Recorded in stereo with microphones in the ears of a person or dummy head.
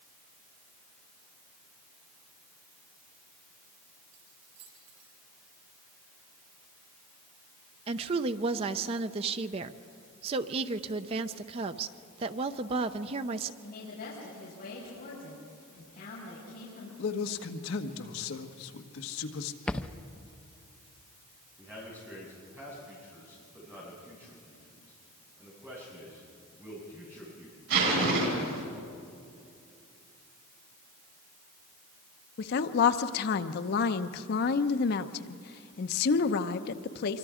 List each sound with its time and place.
4.1 s keys jangling: 70° right (ahead or behind), 6.5 m
7.9 s a woman speaking: 35° right (ahead or behind), 0.6 m
13.6 s a woman speaking: 55° left (ahead or behind), 5.5 m
17.0 s a man speaking: 80° left, 1.4 m
19.7 s a thud: 5° left (ahead or behind), 0.6 m
21.6 s a man speaking: 15° right (ahead or behind), 9.5 m
27.7 s a zipper: 80° right, 6 m
32.4 s a woman speaking: 60° left (ahead or behind), 0.9 m